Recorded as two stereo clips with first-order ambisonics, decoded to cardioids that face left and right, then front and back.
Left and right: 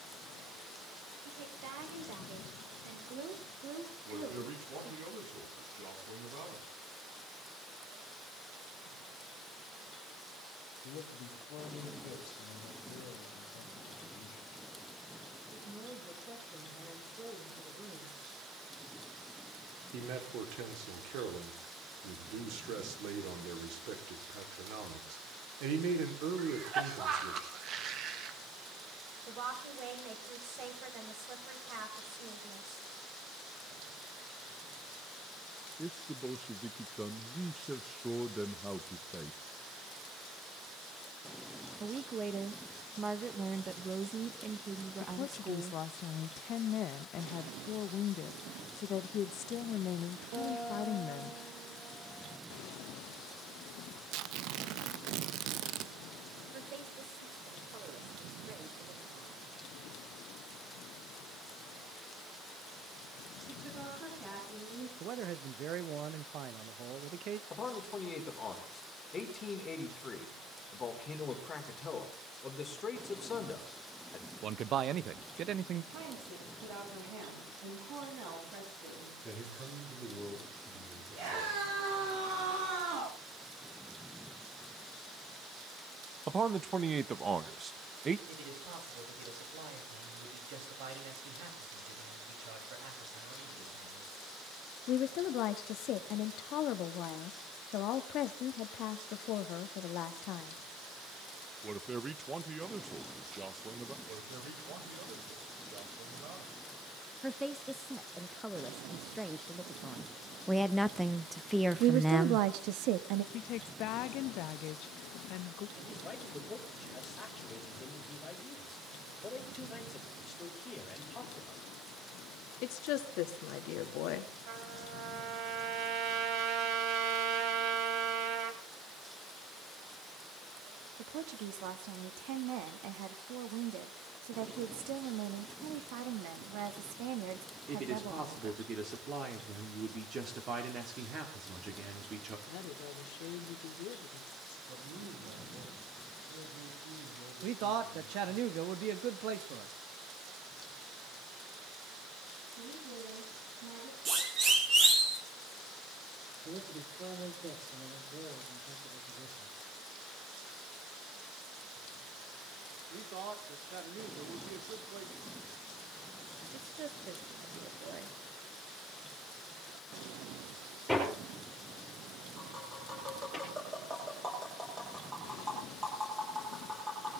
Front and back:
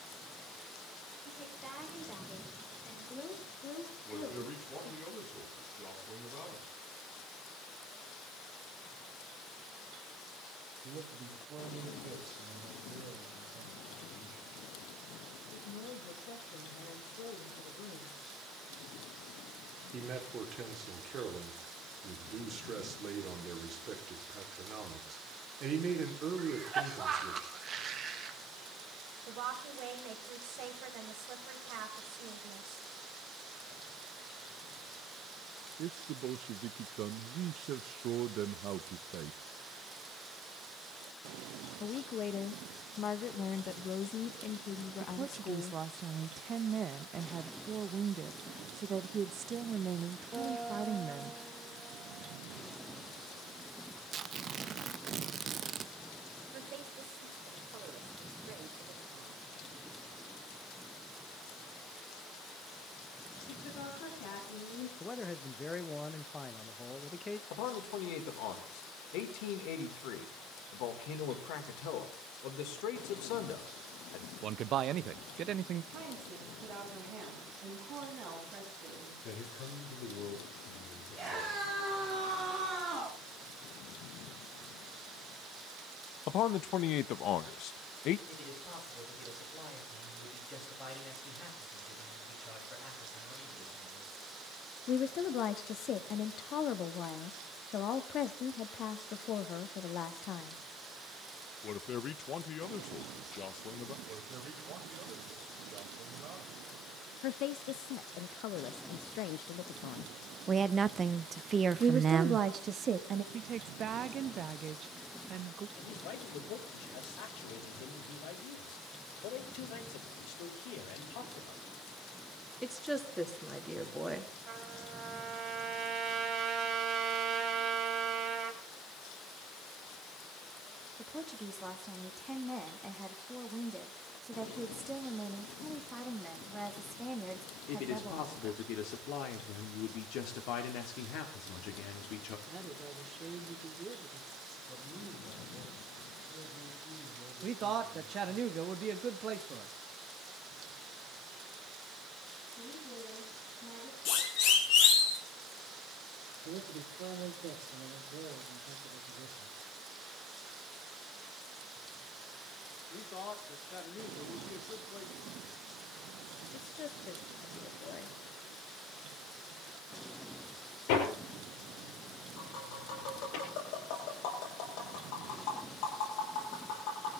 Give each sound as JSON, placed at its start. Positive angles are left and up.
{"t": 1.2, "sound": "a woman speaking", "azimuth_deg": -100, "distance_m": 4.0}
{"t": 4.0, "sound": "a man speaking", "azimuth_deg": -75, "distance_m": 7.5}
{"t": 10.8, "sound": "a man speaking", "azimuth_deg": 120, "distance_m": 3.0}
{"t": 15.5, "sound": "a woman speaking", "azimuth_deg": -25, "distance_m": 10.0}
{"t": 19.9, "sound": "a man speaking", "azimuth_deg": -120, "distance_m": 3.0}
{"t": 26.4, "sound": "a cough", "azimuth_deg": -130, "distance_m": 1.3}
{"t": 29.3, "sound": "a woman speaking", "azimuth_deg": -145, "distance_m": 4.5}
{"t": 35.8, "sound": "a man speaking", "azimuth_deg": -175, "distance_m": 0.6}
{"t": 41.8, "sound": "a woman speaking", "azimuth_deg": -30, "distance_m": 0.8}
{"t": 45.0, "sound": "a woman speaking", "azimuth_deg": 125, "distance_m": 0.5}
{"t": 50.3, "sound": "a guitar", "azimuth_deg": -105, "distance_m": 5.0}
{"t": 54.1, "sound": "tearing paper", "azimuth_deg": -120, "distance_m": 0.5}
{"t": 56.5, "sound": "a woman speaking", "azimuth_deg": -135, "distance_m": 3.5}
{"t": 63.5, "sound": "a woman speaking", "azimuth_deg": -20, "distance_m": 8.5}
{"t": 65.0, "sound": "a man speaking", "azimuth_deg": -65, "distance_m": 0.7}
{"t": 67.5, "sound": "a man speaking", "azimuth_deg": 20, "distance_m": 3.0}
{"t": 74.4, "sound": "a man speaking", "azimuth_deg": -135, "distance_m": 0.6}
{"t": 75.9, "sound": "a woman speaking", "azimuth_deg": -130, "distance_m": 7.5}
{"t": 79.2, "sound": "a man speaking", "azimuth_deg": -35, "distance_m": 7.5}
{"t": 81.1, "sound": "a scream", "azimuth_deg": -110, "distance_m": 9.5}
{"t": 86.3, "sound": "a man speaking", "azimuth_deg": -25, "distance_m": 0.6}
{"t": 88.3, "sound": "a man speaking", "azimuth_deg": -75, "distance_m": 6.5}
{"t": 94.9, "sound": "a woman speaking", "azimuth_deg": 50, "distance_m": 1.3}
{"t": 101.6, "sound": "a man speaking", "azimuth_deg": -20, "distance_m": 0.6}
{"t": 104.0, "sound": "a man speaking", "azimuth_deg": -130, "distance_m": 4.0}
{"t": 107.2, "sound": "a woman speaking", "azimuth_deg": 0, "distance_m": 0.5}
{"t": 110.5, "sound": "a woman speaking", "azimuth_deg": 180, "distance_m": 0.5}
{"t": 111.8, "sound": "a woman speaking", "azimuth_deg": -115, "distance_m": 1.1}
{"t": 113.3, "sound": "a woman speaking", "azimuth_deg": 120, "distance_m": 0.7}
{"t": 115.8, "sound": "a man speaking", "azimuth_deg": 15, "distance_m": 3.5}
{"t": 122.6, "sound": "a woman speaking", "azimuth_deg": 90, "distance_m": 1.9}
{"t": 124.5, "sound": "a trumpet", "azimuth_deg": -120, "distance_m": 2.5}
{"t": 131.0, "sound": "a woman speaking", "azimuth_deg": -90, "distance_m": 1.9}
{"t": 137.7, "sound": "a man speaking", "azimuth_deg": -25, "distance_m": 2.0}
{"t": 142.5, "sound": "a woman speaking", "azimuth_deg": 105, "distance_m": 2.0}
{"t": 144.7, "sound": "a man speaking", "azimuth_deg": -85, "distance_m": 7.5}
{"t": 147.4, "sound": "a man speaking", "azimuth_deg": -120, "distance_m": 1.2}
{"t": 152.6, "sound": "a woman speaking", "azimuth_deg": -80, "distance_m": 7.0}
{"t": 154.1, "sound": "a siren", "azimuth_deg": -30, "distance_m": 4.0}
{"t": 156.4, "sound": "a man speaking", "azimuth_deg": -155, "distance_m": 2.0}
{"t": 162.9, "sound": "a man speaking", "azimuth_deg": -55, "distance_m": 2.0}
{"t": 166.5, "sound": "a woman speaking", "azimuth_deg": -45, "distance_m": 1.7}
{"t": 170.9, "sound": "hammering", "azimuth_deg": 0, "distance_m": 6.5}
{"t": 172.4, "sound": "tapping", "azimuth_deg": -10, "distance_m": 6.0}